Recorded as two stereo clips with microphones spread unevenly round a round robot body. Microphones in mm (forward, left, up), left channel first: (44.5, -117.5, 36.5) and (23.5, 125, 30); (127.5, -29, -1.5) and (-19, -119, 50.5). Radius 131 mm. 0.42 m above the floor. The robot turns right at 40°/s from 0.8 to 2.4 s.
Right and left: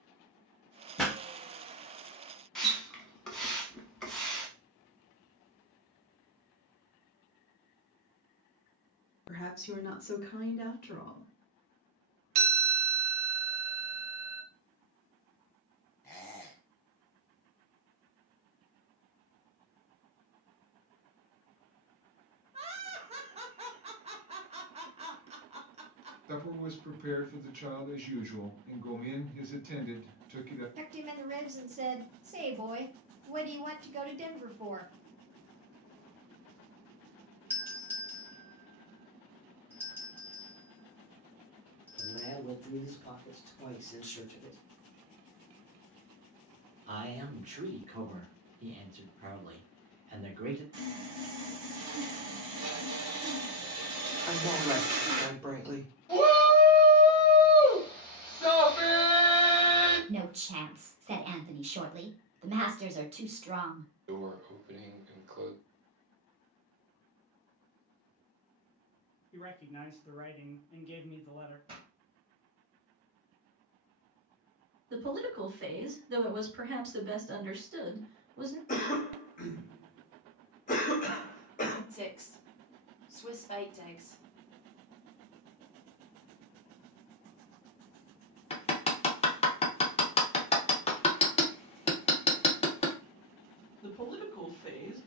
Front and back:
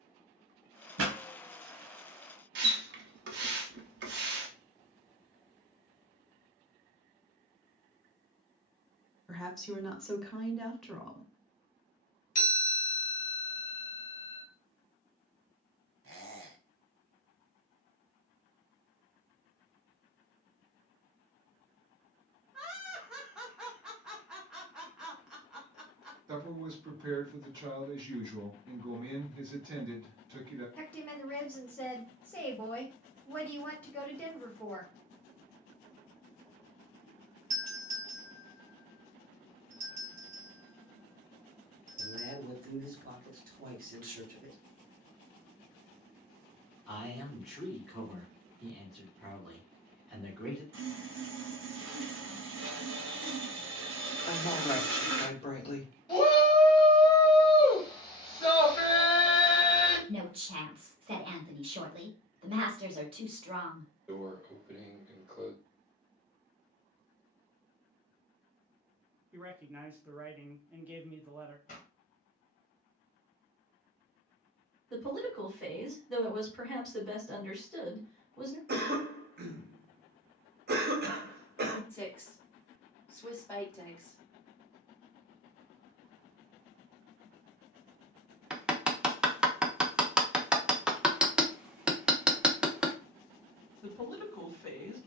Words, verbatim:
Perhaps you are not so kind after all. Supper was prepared for the child as usual, and Gomin, his attendant, took it up, tucked him in the ribs, and said, "Say, boy, what do you want to go to Denver for?" The lad went through his pockets twice in search of it. "I am tree cover," he answered proudly, "and the greatest..." A hammer, he cried brightly. Woo! Selfie! "No chance," said Anthony shortly. "The masters are too strong." Door opening and closing. He recognized the writing and gave me the letter. The political phase, though it was perhaps the best understood, was ticks. Swiss baked eggs. The political phase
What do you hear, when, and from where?
1.0 s a pop: 175° right, 0.6 m; by 1.2 s 165° right, 0.6 m
2.5 s a splash: 175° right, 0.6 m
9.3 s a woman speaking: 45° right, 1.6 m
12.3 s a chime: 70° left, 0.9 m
16.0 s a squeak: 165° right, 1.1 m
22.5 s laughter: 95° left, 0.9 m
26.3 s a man speaking: 130° left, 1.4 m
30.8 s a woman speaking: 75° left, 1.0 m
37.5 s a doorbell: 165° left, 1.3 m
42.0 s a man speaking: 130° right, 1.3 m
46.9 s a man speaking: 90° left, 1.3 m
50.7 s sawing: 170° left, 0.8 m
54.3 s a woman speaking: 15° left, 1.4 m
56.1 s a shout: 10° right, 1.5 m
60.1 s a woman speaking: 145° left, 1.1 m
64.1 s a microwave: 115° left, 1.0 m
69.3 s a man speaking: 45° right, 0.9 m
71.7 s a pop: 30° left, 1.5 m
74.9 s a woman speaking: 105° left, 1.7 m
78.7 s a cough: 130° right, 0.9 m
81.9 s a woman speaking: 30° right, 1.7 m
88.5 s hammering: 40° right, 0.7 m
93.8 s a woman speaking: 20° right, 1.6 m